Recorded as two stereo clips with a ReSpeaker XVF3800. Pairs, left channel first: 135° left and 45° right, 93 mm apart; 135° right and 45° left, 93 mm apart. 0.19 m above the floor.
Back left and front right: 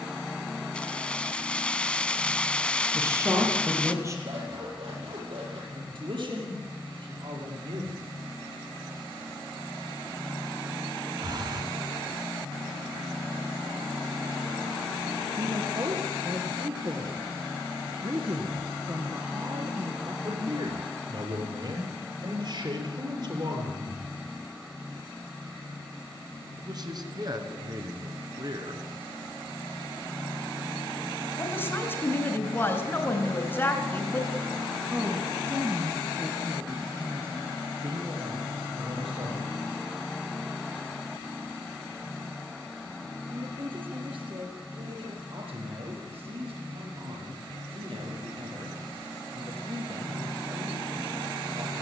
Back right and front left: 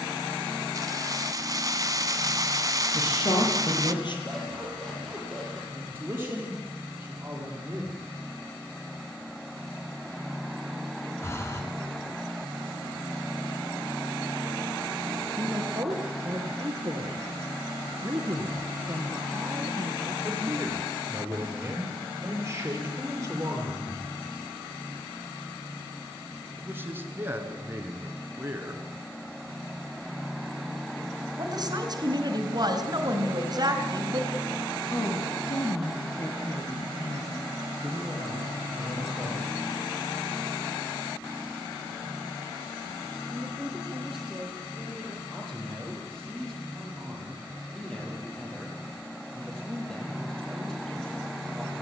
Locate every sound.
0.7 s keys jangling: 60° left, 0.9 m
2.9 s a woman speaking: 105° right, 5.5 m
4.2 s scissors: 50° right, 7.5 m
5.7 s a man speaking: 25° right, 6 m
11.2 s breathing: 80° right, 1.9 m
15.4 s a woman speaking: 10° right, 2.5 m
20.2 s a man speaking: 15° right, 5 m
26.6 s a man speaking: 15° right, 2.5 m
31.4 s a woman speaking: 70° left, 2.5 m
34.9 s a woman speaking: 100° right, 1.7 m
37.8 s a man speaking: 40° right, 5.5 m
43.3 s a woman speaking: 40° right, 4 m
45.3 s a man speaking: 55° right, 6 m